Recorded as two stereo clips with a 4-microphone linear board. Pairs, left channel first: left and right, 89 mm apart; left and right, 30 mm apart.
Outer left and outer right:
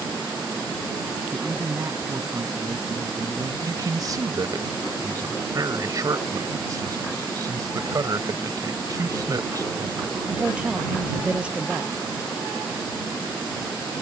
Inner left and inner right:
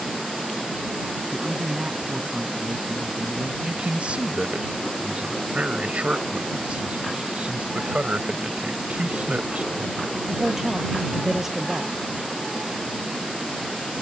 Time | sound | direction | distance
1.3 | a man speaking | 35° right (ahead or behind) | ?
3.6 | a man speaking | 45° right (ahead or behind) | ?
10.3 | a man speaking | 10° right (ahead or behind) | ?